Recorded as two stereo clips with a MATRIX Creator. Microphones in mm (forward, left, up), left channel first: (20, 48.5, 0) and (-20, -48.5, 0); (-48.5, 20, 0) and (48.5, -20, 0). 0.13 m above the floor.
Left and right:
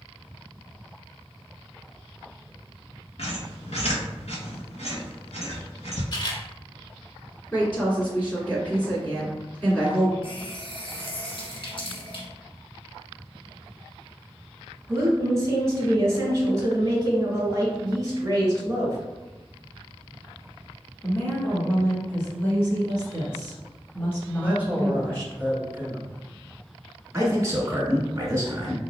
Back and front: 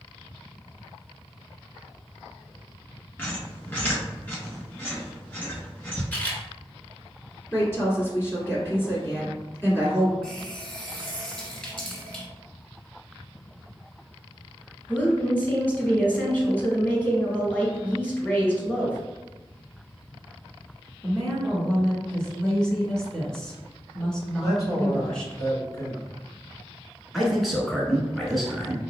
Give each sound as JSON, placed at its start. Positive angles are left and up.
{"t": 3.2, "sound": "a squeak", "azimuth_deg": 90, "distance_m": 1.8}
{"t": 6.1, "sound": "a camera shutter", "azimuth_deg": 90, "distance_m": 1.1}
{"t": 7.5, "sound": "a woman speaking", "azimuth_deg": 130, "distance_m": 1.7}
{"t": 10.2, "sound": "a running tap", "azimuth_deg": 80, "distance_m": 1.6}
{"t": 14.9, "sound": "a woman speaking", "azimuth_deg": -145, "distance_m": 1.6}
{"t": 21.0, "sound": "a woman speaking", "azimuth_deg": 85, "distance_m": 1.3}
{"t": 24.4, "sound": "a man speaking", "azimuth_deg": 180, "distance_m": 1.3}
{"t": 27.1, "sound": "a man speaking", "azimuth_deg": -115, "distance_m": 1.2}